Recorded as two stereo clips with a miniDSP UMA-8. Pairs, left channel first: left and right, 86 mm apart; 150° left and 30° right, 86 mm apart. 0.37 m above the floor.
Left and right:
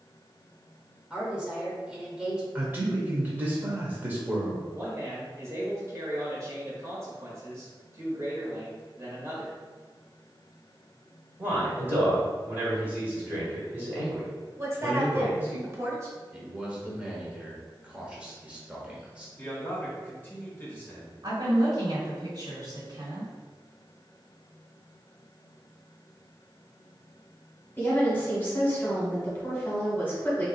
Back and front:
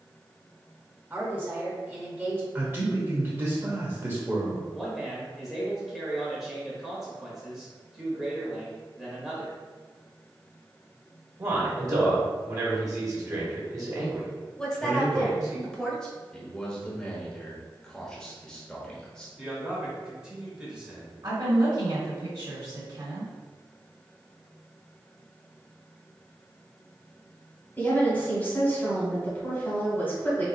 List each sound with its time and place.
1.1 s a woman speaking: 30° right, 0.8 m
2.5 s a man speaking: 55° right, 0.8 m
4.7 s a man speaking: 115° right, 1.3 m
11.4 s a man speaking: 35° right, 1.8 m
14.6 s a woman speaking: 130° right, 1.1 m
16.3 s a man speaking: 140° right, 0.9 m
19.4 s a man speaking: 40° left, 1.1 m
21.2 s a woman speaking: 75° right, 1.8 m
27.8 s a woman speaking: 115° left, 1.5 m